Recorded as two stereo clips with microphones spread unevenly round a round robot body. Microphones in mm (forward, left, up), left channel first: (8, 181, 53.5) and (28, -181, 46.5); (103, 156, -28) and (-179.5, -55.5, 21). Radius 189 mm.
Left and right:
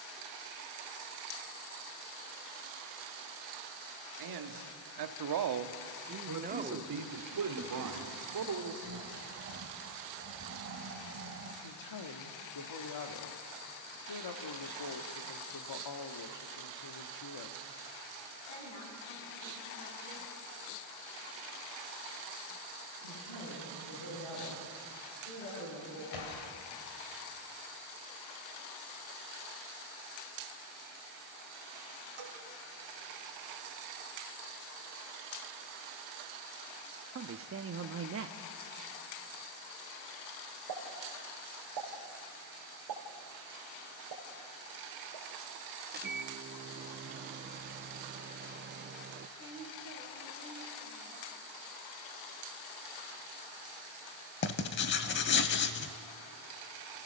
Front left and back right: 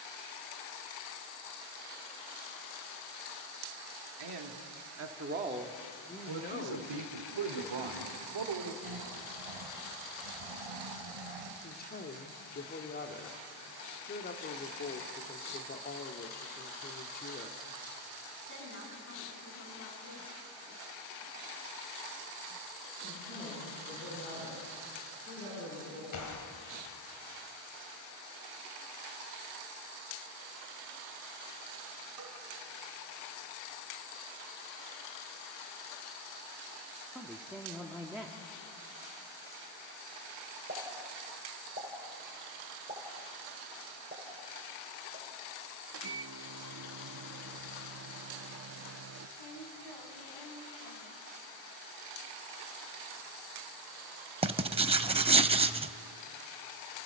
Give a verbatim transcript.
And, after all, when a piece of beef is put in the brine, all the way up entirely before the oven, stir it up over the bowl so that the olive oil can turn the pure. Somebody's standing on my neck.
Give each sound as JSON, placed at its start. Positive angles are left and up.
{"t": 4.2, "sound": "a man speaking", "azimuth_deg": -115, "distance_m": 1.4}
{"t": 6.3, "sound": "a man speaking", "azimuth_deg": -120, "distance_m": 2.0}
{"t": 8.8, "sound": "snoring", "azimuth_deg": -140, "distance_m": 2.0}
{"t": 11.6, "sound": "a woman speaking", "azimuth_deg": 90, "distance_m": 1.4}
{"t": 18.5, "sound": "a woman speaking", "azimuth_deg": 95, "distance_m": 7.0}
{"t": 23.0, "sound": "a woman speaking", "azimuth_deg": 95, "distance_m": 9.5}
{"t": 26.1, "sound": "a gunshot", "azimuth_deg": 75, "distance_m": 3.0}
{"t": 32.2, "sound": "a bell", "azimuth_deg": -105, "distance_m": 3.0}
{"t": 37.1, "sound": "a man speaking", "azimuth_deg": -50, "distance_m": 0.8}
{"t": 40.7, "sound": "a pop", "azimuth_deg": -80, "distance_m": 3.0}
{"t": 45.9, "sound": "a microwave", "azimuth_deg": -120, "distance_m": 0.6}
{"t": 49.4, "sound": "a woman speaking", "azimuth_deg": 40, "distance_m": 4.0}
{"t": 54.4, "sound": "writing", "azimuth_deg": 150, "distance_m": 0.6}